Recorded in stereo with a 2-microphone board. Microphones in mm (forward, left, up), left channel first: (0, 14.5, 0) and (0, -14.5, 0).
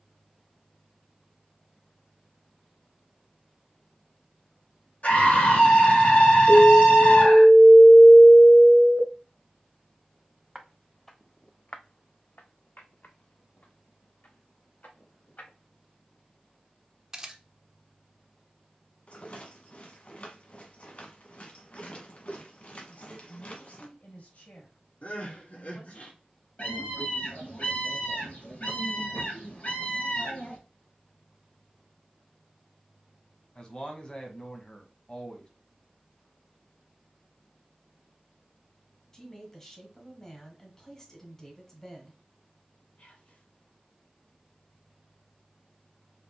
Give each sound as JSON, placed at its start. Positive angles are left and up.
{"t": 5.0, "sound": "a scream", "side_deg": 60, "distance_m": 3.5}
{"t": 6.5, "sound": "an alarm", "side_deg": 50, "distance_m": 2.0}
{"t": 10.6, "sound": "footsteps", "side_deg": -15, "distance_m": 0.9}
{"t": 17.1, "sound": "a camera shutter", "side_deg": -15, "distance_m": 0.9}
{"t": 19.1, "sound": "a rattle", "side_deg": 45, "distance_m": 1.2}
{"t": 22.9, "sound": "a woman speaking", "side_deg": 65, "distance_m": 3.0}
{"t": 25.0, "sound": "crying", "side_deg": 65, "distance_m": 3.0}
{"t": 26.6, "sound": "a scream", "side_deg": 50, "distance_m": 3.0}
{"t": 33.5, "sound": "a man speaking", "side_deg": 30, "distance_m": 1.3}
{"t": 39.1, "sound": "a woman speaking", "side_deg": 20, "distance_m": 1.7}
{"t": 43.0, "sound": "whispering", "side_deg": 60, "distance_m": 3.5}